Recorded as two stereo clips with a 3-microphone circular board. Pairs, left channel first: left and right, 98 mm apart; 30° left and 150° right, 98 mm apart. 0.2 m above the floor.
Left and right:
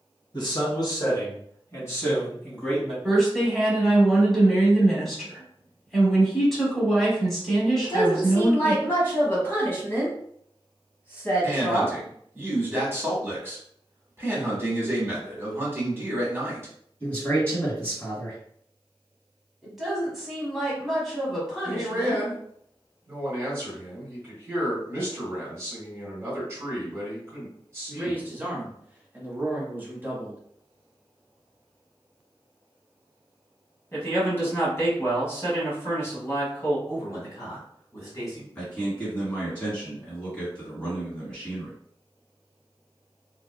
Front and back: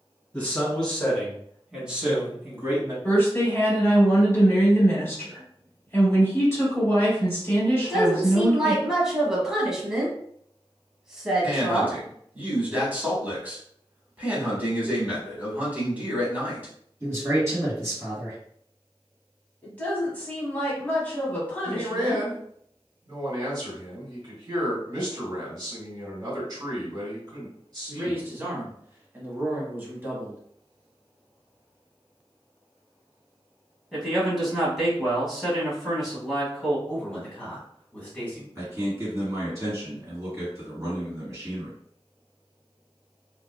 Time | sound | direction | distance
0.3 | a man speaking | 100° left | 1.6 m
3.0 | a woman speaking | straight ahead | 1.6 m
7.8 | a woman speaking | 130° left | 1.1 m
11.4 | a man speaking | 100° right | 1.1 m
17.0 | a man speaking | 160° left | 1.9 m
19.6 | a woman speaking | 10° right | 1.0 m
21.6 | a man speaking | 130° right | 1.7 m
27.9 | a man speaking | 125° right | 1.0 m
33.9 | a man speaking | 115° left | 1.5 m
36.9 | a man speaking | 95° left | 1.9 m
38.5 | a man speaking | 165° left | 1.9 m